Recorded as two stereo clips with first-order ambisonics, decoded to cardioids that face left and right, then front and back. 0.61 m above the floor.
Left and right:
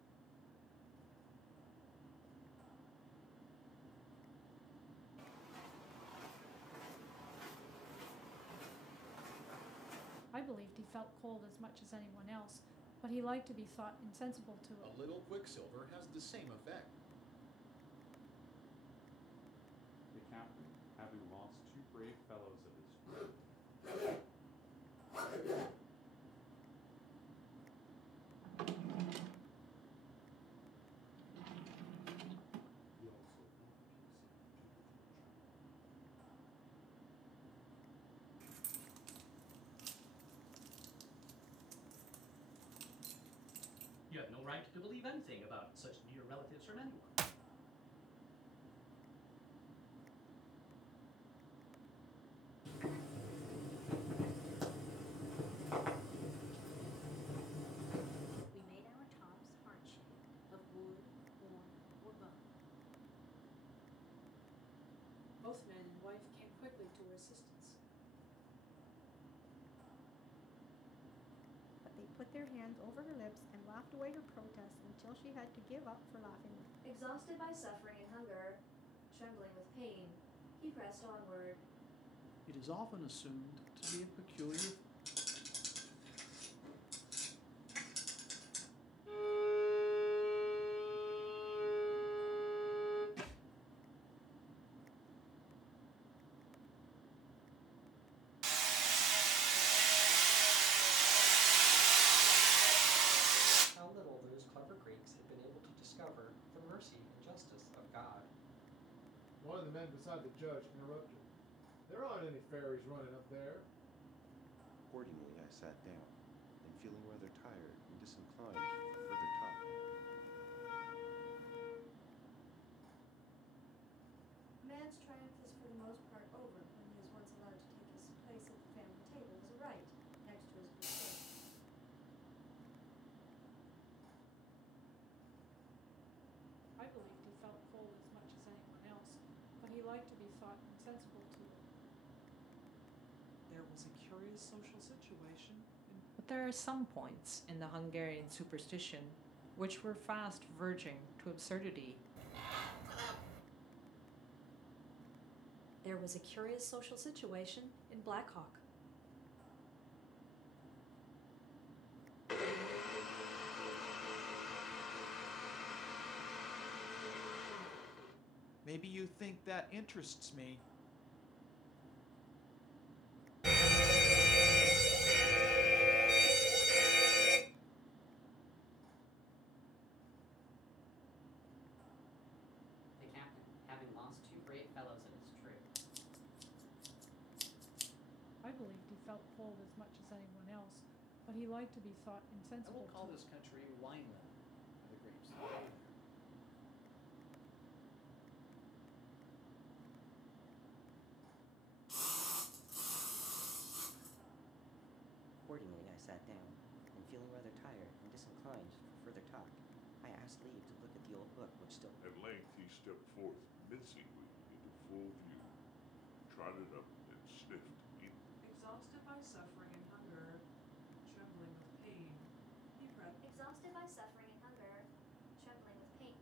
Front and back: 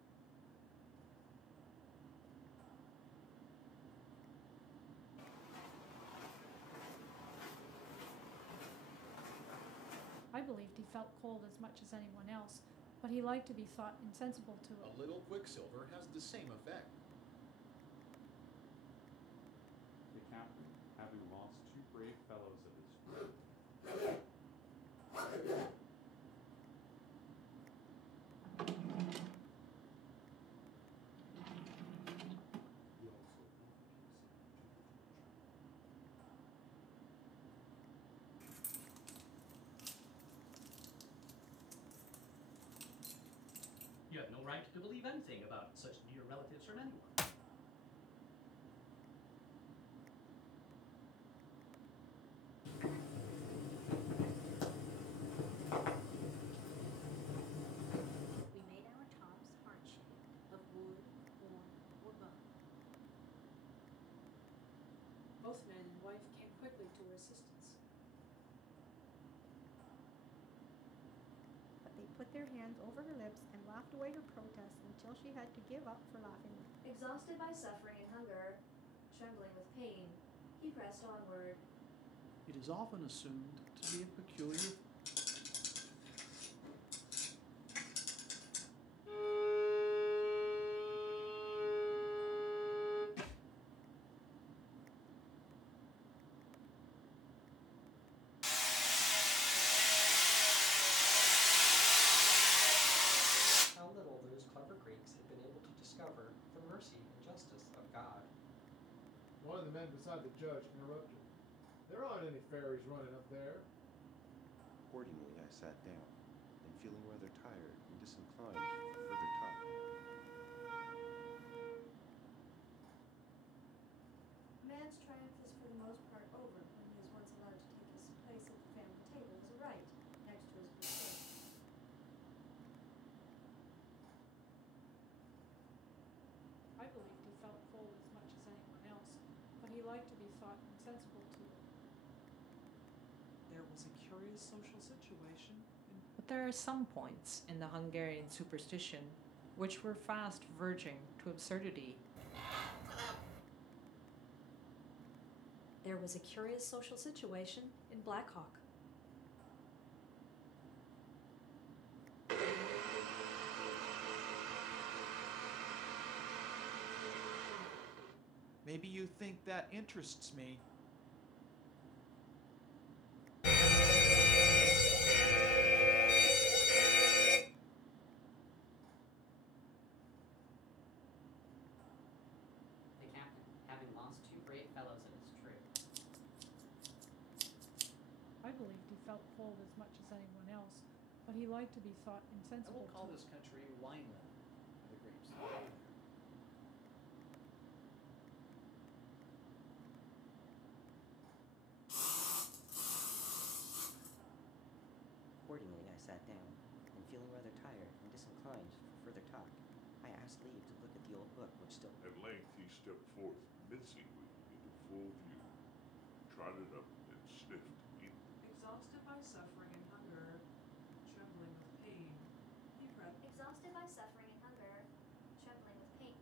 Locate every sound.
5.2 s footsteps: 15° right, 6 m; by 10.2 s 5° left, 2 m
10.3 s a woman speaking: 165° right, 0.9 m
14.8 s a man speaking: 140° right, 1.2 m
20.1 s a man speaking: 10° left, 1.0 m
23.1 s a zipper: 15° left, 2.5 m
28.4 s a drawer: 125° right, 0.6 m
33.0 s a man speaking: 25° left, 5 m
38.4 s keys jangling: 95° right, 0.6 m
44.1 s a man speaking: 15° right, 4.5 m
47.2 s a clap: 65° right, 0.5 m
52.6 s boiling: 10° right, 4 m
58.5 s a woman speaking: 160° left, 1.3 m
65.4 s a woman speaking: 15° right, 6.5 m
71.8 s a woman speaking: 120° left, 0.7 m
76.8 s a woman speaking: 5° right, 2.5 m
82.5 s a man speaking: 145° left, 0.9 m
83.8 s tapping: straight ahead, 4 m
89.1 s a violin: 5° right, 2.5 m
93.2 s a thud: 15° right, 6 m
98.4 s hammering: 65° right, 1.3 m
103.8 s a man speaking: 60° right, 3 m
109.4 s a man speaking: 10° right, 4 m
114.9 s a man speaking: 130° right, 0.8 m
118.5 s a flute: 105° left, 1.4 m
124.6 s a woman speaking: 25° right, 3.5 m
130.8 s frying: 40° left, 3.5 m
136.8 s a woman speaking: 65° right, 2 m
143.5 s a woman speaking: 55° right, 1.2 m
146.2 s a woman speaking: 140° right, 0.8 m
152.2 s a bird: 120° right, 1.4 m
155.8 s a woman speaking: 50° right, 1.4 m
162.3 s a blender: 160° left, 1.1 m
168.7 s a man speaking: 105° left, 0.6 m
173.4 s a fire alarm: 10° right, 6 m
183.0 s a man speaking: 15° left, 4 m
185.8 s scissors: 175° left, 1.0 m
188.4 s a woman speaking: 175° right, 0.7 m
192.6 s a man speaking: 80° left, 1.6 m
195.3 s a zipper: 35° left, 3 m
201.9 s a splash: 5° right, 3.5 m
205.5 s a man speaking: 60° right, 0.7 m
212.0 s a man speaking: 70° left, 1.3 m
218.4 s a woman speaking: 25° right, 6 m
223.2 s a woman speaking: 20° right, 6.5 m